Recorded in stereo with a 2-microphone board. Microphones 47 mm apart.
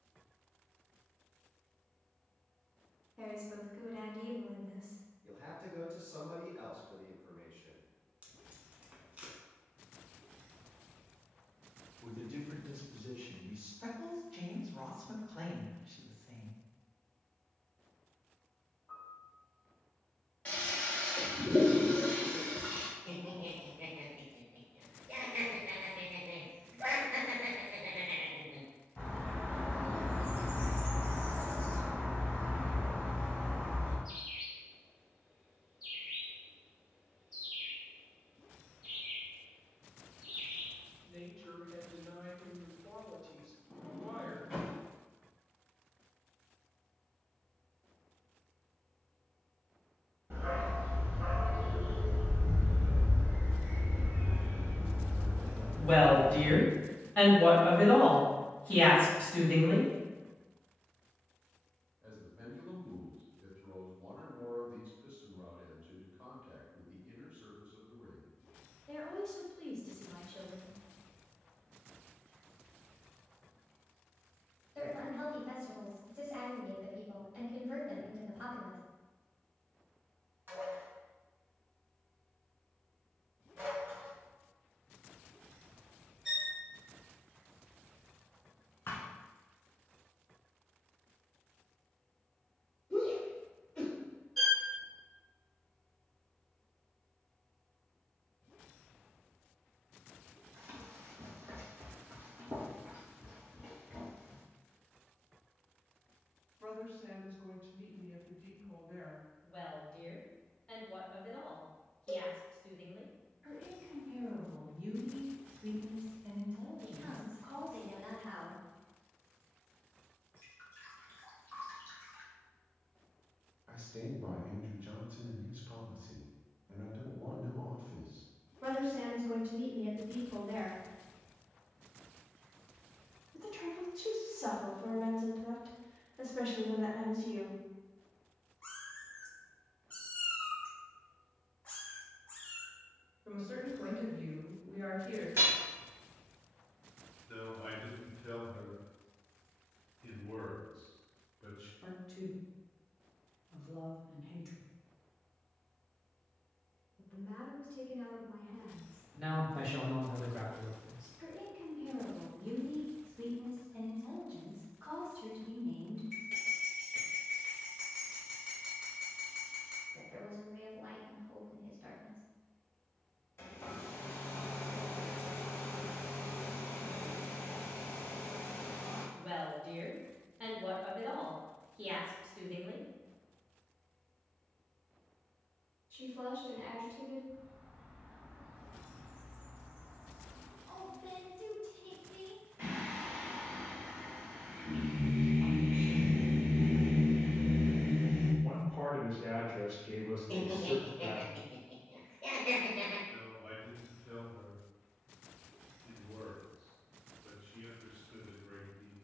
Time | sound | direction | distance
3.2 | a woman speaking | 15° right (ahead or behind) | 0.8 m
5.2 | a man speaking | 25° right (ahead or behind) | 1.2 m
8.2 | tape being pulled | 30° right (ahead or behind) | 0.7 m
12.0 | a man speaking | 20° right (ahead or behind) | 0.8 m
13.8 | a woman speaking | 10° right (ahead or behind) | 1.0 m
18.9 | a piano | 30° left (ahead or behind) | 2.0 m
20.4 | a toilet flushing | 30° left (ahead or behind) | 0.7 m
23.1 | laughter | 50° right (ahead or behind) | 1.3 m
29.0 | a bird | 30° left (ahead or behind) | 1.5 m
34.0 | a bird | centre (ahead or behind) | 1.9 m
41.0 | a woman speaking | 5° right (ahead or behind) | 1.0 m
43.7 | a sliding door | 5° right (ahead or behind) | 1.3 m
50.3 | a dog barking | 60° right (ahead or behind) | 0.9 m
55.8 | a woman speaking | 25° left (ahead or behind) | 2.0 m
62.0 | a man speaking | 30° right (ahead or behind) | 1.4 m
68.9 | a woman speaking | 10° left (ahead or behind) | 0.9 m
74.8 | a woman speaking | 25° right (ahead or behind) | 1.7 m
80.5 | dishes clattering | 55° right (ahead or behind) | 1.1 m
86.2 | a violin | 10° right (ahead or behind) | 0.7 m
88.9 | a thud | 50° left (ahead or behind) | 0.6 m
92.9 | a shout | 15° left (ahead or behind) | 1.3 m
94.4 | a violin | 5° left (ahead or behind) | 0.7 m
100.6 | running footsteps | 60° right (ahead or behind) | 1.2 m
106.6 | a woman speaking | 35° right (ahead or behind) | 1.7 m
109.4 | a woman speaking | 20° left (ahead or behind) | 0.9 m
112.1 | a cowbell | 15° left (ahead or behind) | 0.8 m
113.4 | a woman speaking | 30° right (ahead or behind) | 1.0 m
116.8 | a woman speaking | 30° right (ahead or behind) | 1.2 m
120.4 | dripping | 45° left (ahead or behind) | 1.4 m
123.7 | a man speaking | 35° right (ahead or behind) | 0.9 m
128.6 | a woman speaking | 40° right (ahead or behind) | 1.0 m
133.3 | a woman speaking | 10° right (ahead or behind) | 1.0 m
138.6 | a cat meowing | 30° left (ahead or behind) | 0.7 m
143.2 | a woman speaking | 30° right (ahead or behind) | 1.4 m
145.4 | hammering | 70° right (ahead or behind) | 0.9 m
147.3 | a man speaking | 5° left (ahead or behind) | 1.0 m
151.8 | a man speaking | centre (ahead or behind) | 0.9 m
157.0 | a woman speaking | 40° left (ahead or behind) | 1.2 m
159.1 | a man speaking | 15° right (ahead or behind) | 1.3 m
161.2 | a woman speaking | 25° right (ahead or behind) | 0.9 m
166.1 | cutlery clinking | 15° right (ahead or behind) | 1.0 m
169.9 | a woman speaking | 45° right (ahead or behind) | 1.4 m
173.4 | a hair dryer | 60° left (ahead or behind) | 0.6 m
179.2 | a woman speaking | 25° right (ahead or behind) | 0.8 m
185.9 | a woman speaking | 45° right (ahead or behind) | 1.8 m
187.3 | a bird | 25° right (ahead or behind) | 0.9 m
190.6 | a woman speaking | 25° left (ahead or behind) | 1.0 m
192.6 | singing | 60° right (ahead or behind) | 1.4 m
198.4 | a man speaking | 20° right (ahead or behind) | 1.3 m
200.3 | laughter | 15° left (ahead or behind) | 1.2 m
203.1 | a man speaking | 10° right (ahead or behind) | 0.8 m